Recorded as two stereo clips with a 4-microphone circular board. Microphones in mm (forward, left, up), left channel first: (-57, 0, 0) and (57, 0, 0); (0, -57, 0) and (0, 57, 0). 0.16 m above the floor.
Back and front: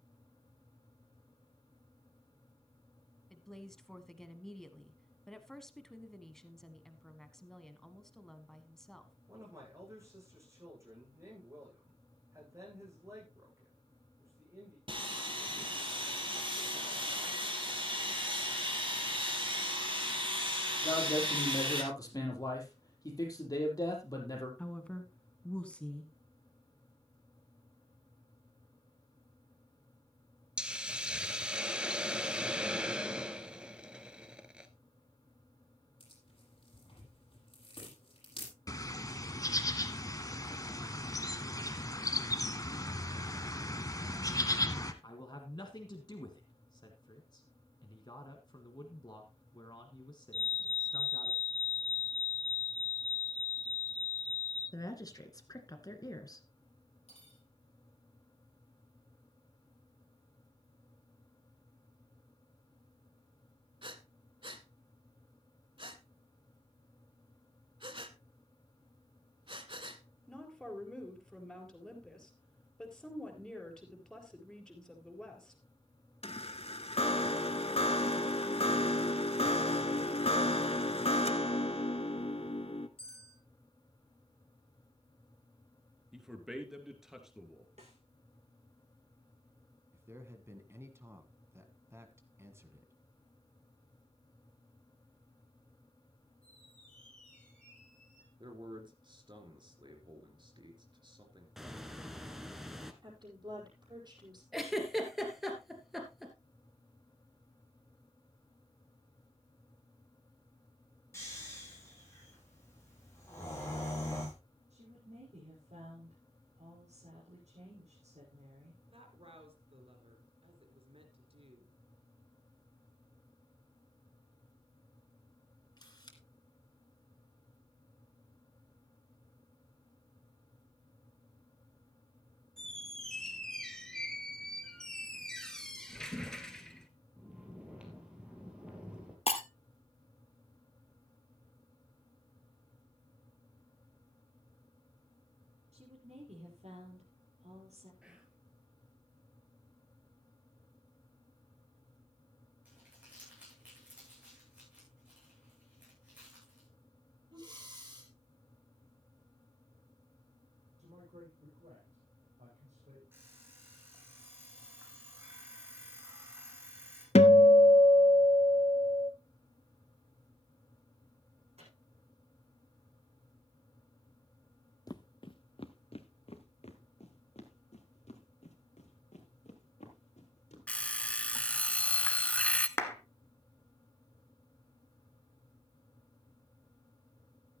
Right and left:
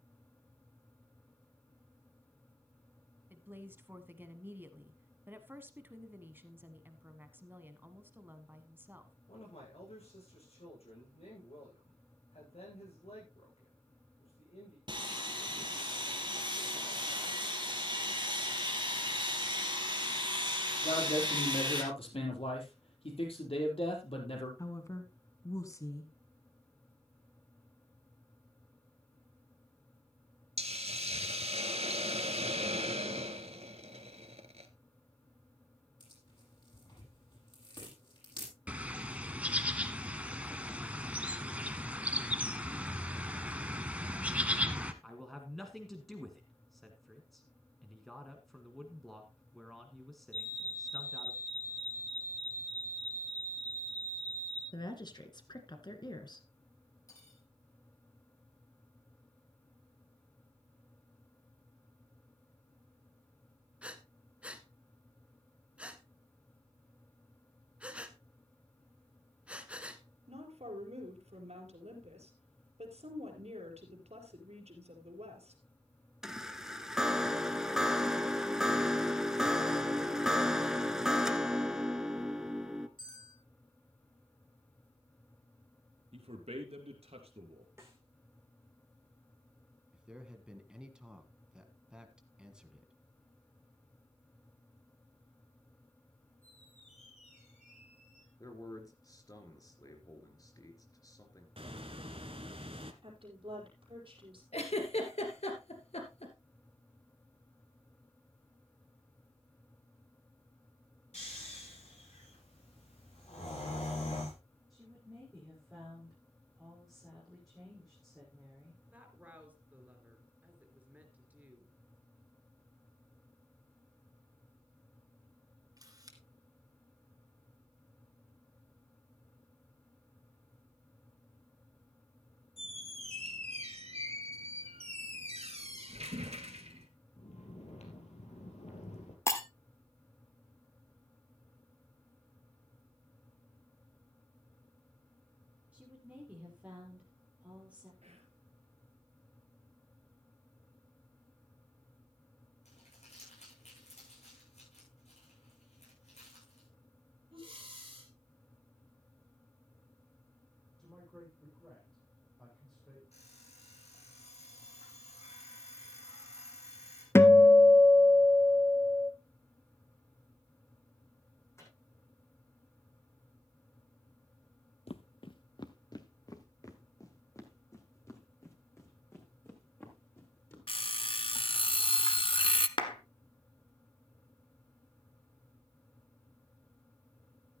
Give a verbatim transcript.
It blazed forth again immediately, but at first between the Venetians and the Emperor Maximilian, almost alone by himself. One of my elder sister's children, named William, had then his leg broken, which the Indians... God's destiny measured out the span of life. He fixed the day of death, but never... However, we'll see. I will have nothing to do with it, said Fritz, and he got up from the wooden block whereon he was sitting and stumped out of... The magistrates pricked up their ears. Not far removed from Mount Olympus, but somewhat nearer to the blessed regions of the West. He forbade them to touch the wall. If there had been any talk, that fact answered it. Their words stung the slave-holding states to something. Captain Blood perched himself. She would maybe have found all sadly changed, said Mary. That roused the lover, as it was meant to do. She would maybe have found all separate. To my great regret, I can state.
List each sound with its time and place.
3.3 s a woman speaking: 100° left, 1.1 m
9.3 s a man speaking: 65° right, 9 m
14.9 s sawing: 40° left, 3 m
20.8 s a man speaking: 125° right, 4.5 m
24.6 s a woman speaking: 110° right, 1.2 m
30.6 s a hiss: 80° left, 1.0 m
36.0 s tearing paper: 135° right, 7 m
38.7 s a bird: 155° left, 0.9 m
45.0 s a man speaking: straight behind, 1.7 m
50.3 s a fire alarm: 100° right, 8 m
54.7 s a woman speaking: 130° right, 1.8 m
57.1 s cutlery clinking: 155° right, 4 m
63.8 s breathing: 15° left, 1.0 m
70.3 s a woman speaking: 95° left, 4.5 m
76.2 s a chime: 175° left, 1.0 m
83.0 s a bell: 140° right, 9 m
86.1 s a man speaking: 85° left, 2.5 m
87.8 s a snare drum: 20° left, 2.5 m
89.9 s a man speaking: 15° left, 1.3 m
96.4 s a squeak: 100° right, 10 m
98.4 s a man speaking: 40° right, 3 m
101.6 s a bird: 85° left, 1.4 m
103.0 s a woman speaking: 50° left, 5 m
104.5 s a giggle: 85° right, 2.5 m
111.1 s snoring: 115° right, 6 m
114.7 s a woman speaking: straight ahead, 6.5 m
118.9 s a woman speaking: 15° left, 3 m
125.8 s a camera shutter: 140° left, 2.5 m
132.6 s a squeak: 95° left, 1.4 m
137.2 s snoring: 80° right, 3 m
139.3 s breaking glass: 155° right, 1.4 m
145.7 s a woman speaking: 10° left, 4.5 m
148.0 s whispering: 80° left, 3 m
152.7 s crumpling: 80° right, 10 m
157.3 s breathing: 50° left, 5 m
160.8 s a man speaking: 5° right, 6.5 m
163.1 s an alarm clock: 70° right, 4 m
167.2 s a guitar: 160° right, 0.6 m
171.6 s a microwave: 25° right, 8 m
174.9 s footsteps: 120° right, 0.6 m; by 180.6 s 160° right, 4.5 m
180.7 s an alarm clock: 105° right, 0.7 m
182.8 s a clap: 115° right, 1.4 m